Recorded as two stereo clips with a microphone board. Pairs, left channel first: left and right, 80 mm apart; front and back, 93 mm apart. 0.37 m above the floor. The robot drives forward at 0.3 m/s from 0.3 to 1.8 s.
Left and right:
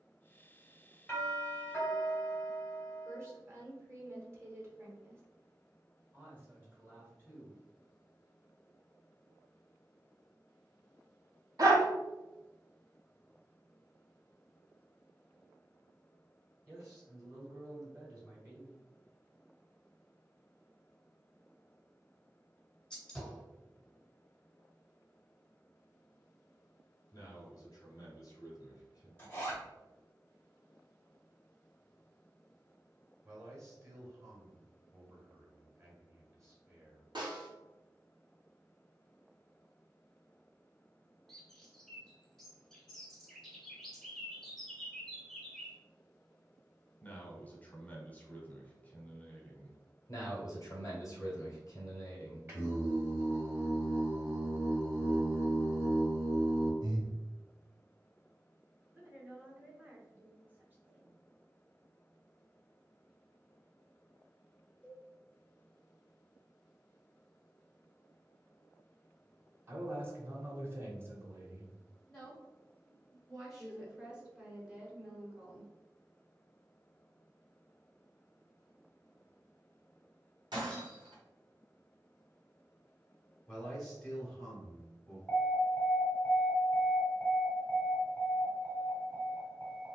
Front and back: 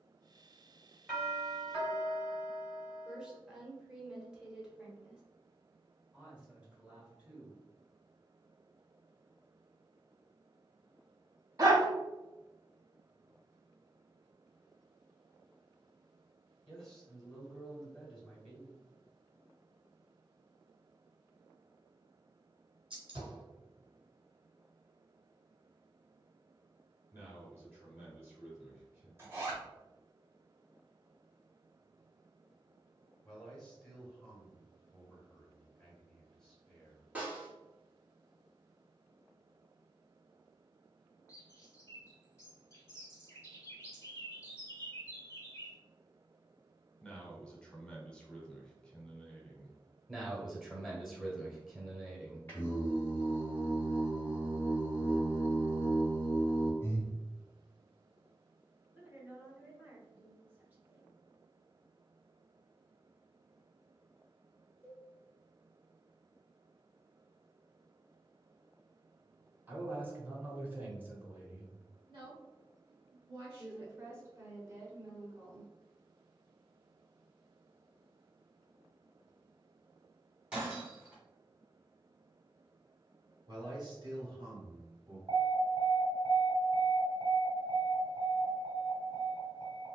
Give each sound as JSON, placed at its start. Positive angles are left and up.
{"t": 1.1, "sound": "a doorbell", "azimuth_deg": 120, "distance_m": 1.9}
{"t": 3.0, "sound": "a woman speaking", "azimuth_deg": -105, "distance_m": 1.0}
{"t": 6.1, "sound": "a man speaking", "azimuth_deg": -115, "distance_m": 1.5}
{"t": 11.6, "sound": "a dog barking", "azimuth_deg": -130, "distance_m": 0.7}
{"t": 16.7, "sound": "a man speaking", "azimuth_deg": -85, "distance_m": 1.9}
{"t": 22.9, "sound": "a gunshot", "azimuth_deg": 170, "distance_m": 1.7}
{"t": 27.1, "sound": "a man speaking", "azimuth_deg": 120, "distance_m": 1.4}
{"t": 29.2, "sound": "a zipper", "azimuth_deg": 135, "distance_m": 1.3}
{"t": 33.2, "sound": "a man speaking", "azimuth_deg": -85, "distance_m": 1.6}
{"t": 37.1, "sound": "a snare drum", "azimuth_deg": -105, "distance_m": 1.2}
{"t": 41.3, "sound": "a bird", "azimuth_deg": 0, "distance_m": 0.9}
{"t": 47.0, "sound": "a man speaking", "azimuth_deg": 65, "distance_m": 0.8}
{"t": 50.1, "sound": "a man speaking", "azimuth_deg": 100, "distance_m": 1.6}
{"t": 52.5, "sound": "singing", "azimuth_deg": -55, "distance_m": 1.0}
{"t": 56.8, "sound": "breathing", "azimuth_deg": -60, "distance_m": 0.9}
{"t": 58.9, "sound": "a woman speaking", "azimuth_deg": -130, "distance_m": 1.1}
{"t": 64.8, "sound": "a cowbell", "azimuth_deg": -150, "distance_m": 1.2}
{"t": 69.7, "sound": "a man speaking", "azimuth_deg": -125, "distance_m": 1.0}
{"t": 72.1, "sound": "a woman speaking", "azimuth_deg": 155, "distance_m": 1.5}
{"t": 73.5, "sound": "a woman speaking", "azimuth_deg": -160, "distance_m": 1.0}
{"t": 80.5, "sound": "breaking glass", "azimuth_deg": -100, "distance_m": 1.8}
{"t": 83.5, "sound": "a man speaking", "azimuth_deg": 175, "distance_m": 1.8}
{"t": 85.3, "sound": "an alarm", "azimuth_deg": 165, "distance_m": 2.0}